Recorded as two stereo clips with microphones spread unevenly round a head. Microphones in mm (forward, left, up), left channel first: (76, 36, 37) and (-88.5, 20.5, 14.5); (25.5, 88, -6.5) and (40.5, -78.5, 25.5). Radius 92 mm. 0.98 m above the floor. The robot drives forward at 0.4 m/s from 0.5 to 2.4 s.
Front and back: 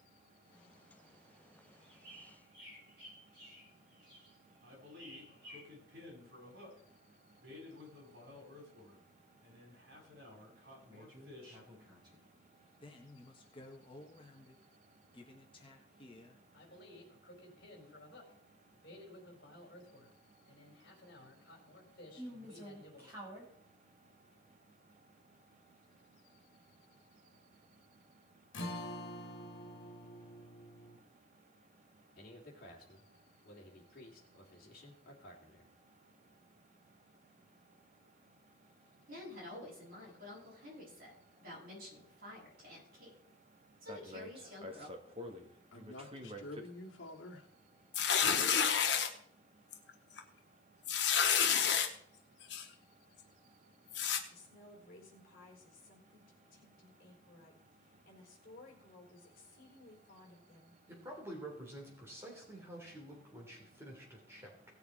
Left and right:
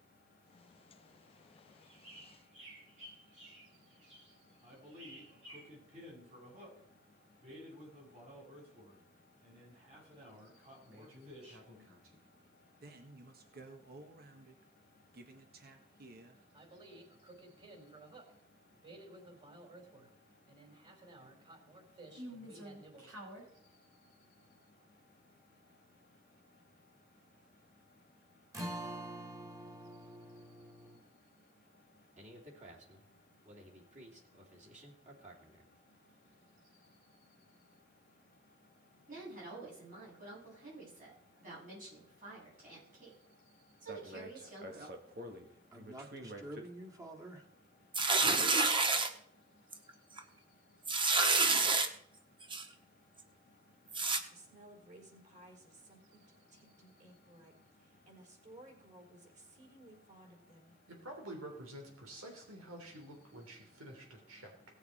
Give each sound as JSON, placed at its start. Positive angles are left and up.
{"t": 1.6, "sound": "a bird", "azimuth_deg": -135, "distance_m": 10.0}
{"t": 4.6, "sound": "a man speaking", "azimuth_deg": -140, "distance_m": 6.5}
{"t": 10.9, "sound": "a man speaking", "azimuth_deg": -105, "distance_m": 6.5}
{"t": 12.8, "sound": "a man speaking", "azimuth_deg": -60, "distance_m": 1.6}
{"t": 16.5, "sound": "a man speaking", "azimuth_deg": -35, "distance_m": 4.5}
{"t": 22.2, "sound": "a woman speaking", "azimuth_deg": -100, "distance_m": 5.0}
{"t": 28.5, "sound": "a guitar", "azimuth_deg": -10, "distance_m": 2.0}
{"t": 32.2, "sound": "a man speaking", "azimuth_deg": -35, "distance_m": 3.0}
{"t": 39.1, "sound": "a woman speaking", "azimuth_deg": -135, "distance_m": 8.5}
{"t": 43.9, "sound": "a man speaking", "azimuth_deg": -125, "distance_m": 2.0}
{"t": 45.7, "sound": "a man speaking", "azimuth_deg": -15, "distance_m": 1.9}
{"t": 47.9, "sound": "tearing paper", "azimuth_deg": -25, "distance_m": 1.1}
{"t": 54.3, "sound": "a woman speaking", "azimuth_deg": -40, "distance_m": 4.5}
{"t": 60.9, "sound": "a man speaking", "azimuth_deg": -100, "distance_m": 3.5}